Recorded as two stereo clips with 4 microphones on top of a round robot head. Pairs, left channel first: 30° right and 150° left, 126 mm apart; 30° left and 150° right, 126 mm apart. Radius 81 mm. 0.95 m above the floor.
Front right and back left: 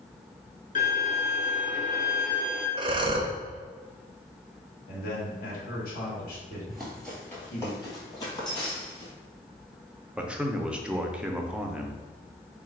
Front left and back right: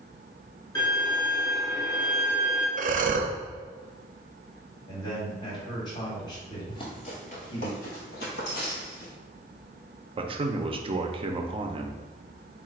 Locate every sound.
0.8 s a violin: 25° right, 1.7 m
2.8 s breathing: 160° right, 0.6 m
4.9 s a man speaking: 25° right, 1.8 m
6.7 s running footsteps: 60° left, 1.0 m; by 9.1 s 25° left, 1.9 m
10.2 s a man speaking: 135° right, 0.7 m